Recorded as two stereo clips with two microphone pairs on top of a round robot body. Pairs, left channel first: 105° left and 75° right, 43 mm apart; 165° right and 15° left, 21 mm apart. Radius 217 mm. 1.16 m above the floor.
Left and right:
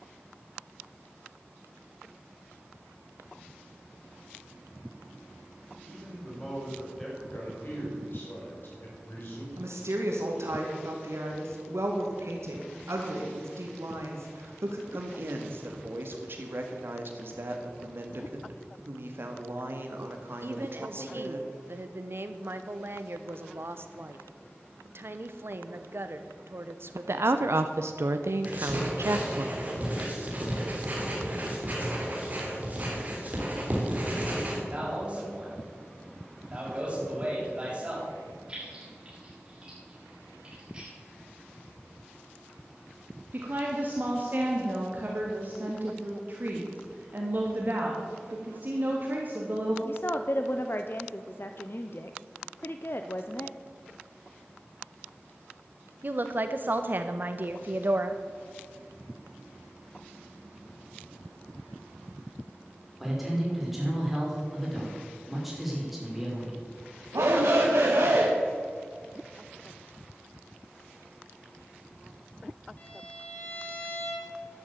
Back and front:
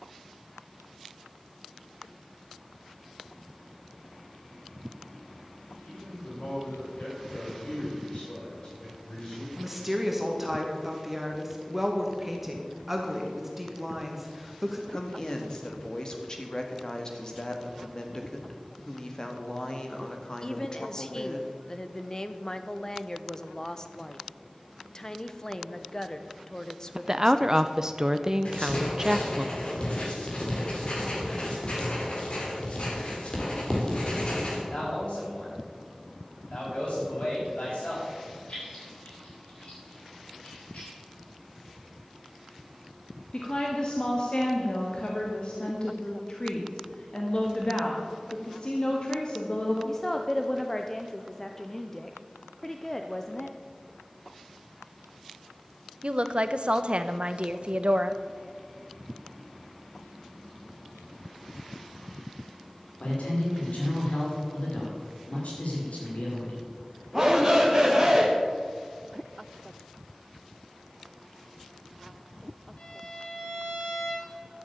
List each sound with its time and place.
5.8 s a man speaking: 170° right, 7.5 m
7.3 s a man speaking: 145° left, 6.5 m
9.6 s a woman speaking: 65° right, 2 m
14.9 s a woman speaking: 110° right, 1.9 m
20.4 s a woman speaking: 100° right, 1.2 m
26.9 s a woman speaking: 50° right, 0.6 m
28.4 s writing: 125° right, 3.5 m
34.7 s a man speaking: 135° right, 7.5 m
38.5 s keys jangling: 140° right, 8 m
43.3 s a woman speaking: 120° right, 1.8 m
49.9 s a woman speaking: 120° left, 1.0 m
56.0 s a woman speaking: 25° right, 0.9 m
63.0 s a man speaking: 160° right, 5.5 m
67.1 s a shout: 65° right, 1.6 m
72.8 s a violin: 165° left, 3 m